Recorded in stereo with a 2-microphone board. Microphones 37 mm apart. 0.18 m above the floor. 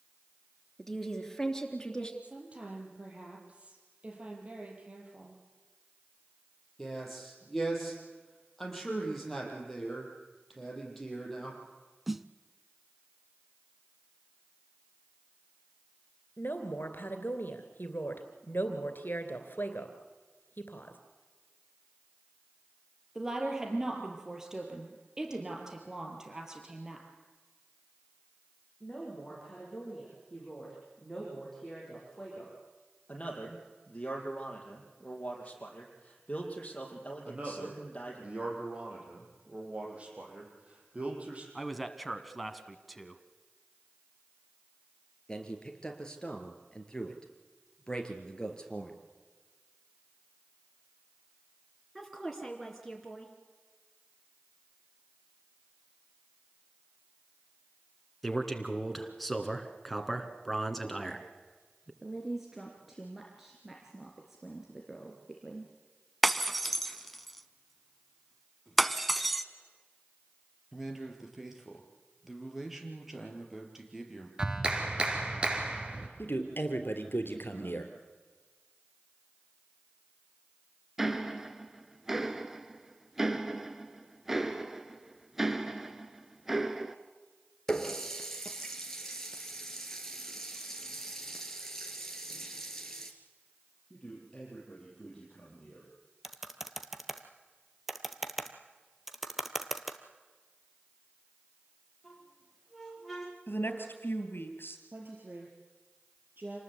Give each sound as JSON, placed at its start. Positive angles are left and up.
{"t": 0.8, "sound": "a woman speaking", "side_deg": 5, "distance_m": 3.5}
{"t": 2.2, "sound": "a woman speaking", "side_deg": -30, "distance_m": 5.5}
{"t": 6.8, "sound": "a man speaking", "side_deg": 10, "distance_m": 6.5}
{"t": 12.1, "sound": "a snare drum", "side_deg": -10, "distance_m": 0.6}
{"t": 16.4, "sound": "a woman speaking", "side_deg": 60, "distance_m": 2.5}
{"t": 23.1, "sound": "a woman speaking", "side_deg": -10, "distance_m": 3.5}
{"t": 28.8, "sound": "a woman speaking", "side_deg": 10, "distance_m": 8.0}
{"t": 33.1, "sound": "a man speaking", "side_deg": 35, "distance_m": 6.0}
{"t": 37.2, "sound": "a man speaking", "side_deg": -30, "distance_m": 6.0}
{"t": 41.5, "sound": "a man speaking", "side_deg": -5, "distance_m": 1.4}
{"t": 45.3, "sound": "a man speaking", "side_deg": 25, "distance_m": 3.5}
{"t": 52.0, "sound": "a woman speaking", "side_deg": -10, "distance_m": 3.0}
{"t": 58.2, "sound": "a man speaking", "side_deg": 0, "distance_m": 2.0}
{"t": 62.0, "sound": "a woman speaking", "side_deg": -5, "distance_m": 3.0}
{"t": 66.2, "sound": "breaking glass", "side_deg": -5, "distance_m": 0.7}
{"t": 70.7, "sound": "a man speaking", "side_deg": -5, "distance_m": 4.5}
{"t": 74.4, "sound": "a clap", "side_deg": -30, "distance_m": 2.5}
{"t": 76.2, "sound": "a man speaking", "side_deg": 70, "distance_m": 3.0}
{"t": 81.0, "sound": "ticking", "side_deg": -5, "distance_m": 1.3}
{"t": 87.7, "sound": "a running tap", "side_deg": 15, "distance_m": 2.5}
{"t": 93.9, "sound": "a man speaking", "side_deg": 15, "distance_m": 7.0}
{"t": 96.2, "sound": "typing on a keyboard", "side_deg": 0, "distance_m": 1.4}
{"t": 102.0, "sound": "a squeak", "side_deg": 5, "distance_m": 6.0}
{"t": 103.5, "sound": "a woman speaking", "side_deg": 70, "distance_m": 3.0}
{"t": 104.9, "sound": "a woman speaking", "side_deg": -60, "distance_m": 3.5}